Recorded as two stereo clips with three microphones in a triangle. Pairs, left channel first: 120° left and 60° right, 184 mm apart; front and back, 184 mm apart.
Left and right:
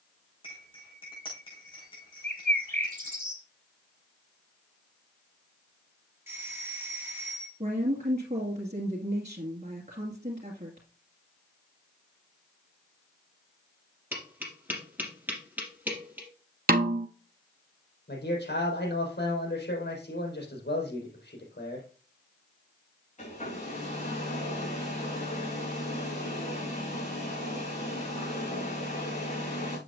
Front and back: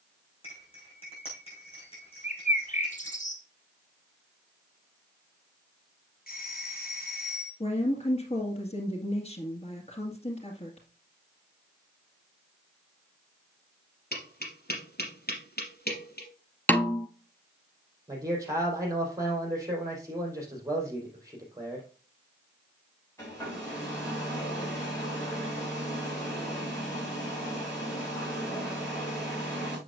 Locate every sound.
0.4 s cutlery clinking: 60° left, 5.5 m
2.2 s a bird: 30° right, 2.5 m
6.3 s a doorbell: 15° left, 2.5 m
7.6 s a woman speaking: 35° right, 1.9 m
14.1 s tapping: 20° left, 4 m
16.7 s a snare drum: 75° right, 0.6 m
18.1 s a man speaking: 110° left, 4 m
23.2 s a hair dryer: 75° left, 5.5 m